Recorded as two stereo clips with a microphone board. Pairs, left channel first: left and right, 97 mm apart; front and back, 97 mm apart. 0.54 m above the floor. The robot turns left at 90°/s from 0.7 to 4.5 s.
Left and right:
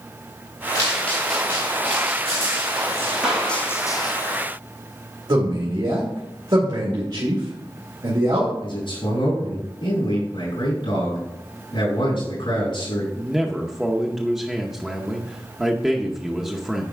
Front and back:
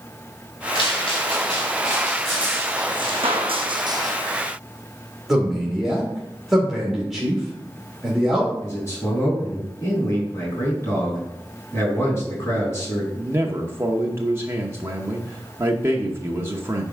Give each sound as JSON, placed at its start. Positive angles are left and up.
{"t": 0.8, "sound": "footsteps", "azimuth_deg": 40, "distance_m": 4.0}
{"t": 5.3, "sound": "a man speaking", "azimuth_deg": -95, "distance_m": 2.0}
{"t": 8.6, "sound": "a man speaking", "azimuth_deg": 65, "distance_m": 4.5}
{"t": 13.2, "sound": "a man speaking", "azimuth_deg": -170, "distance_m": 0.8}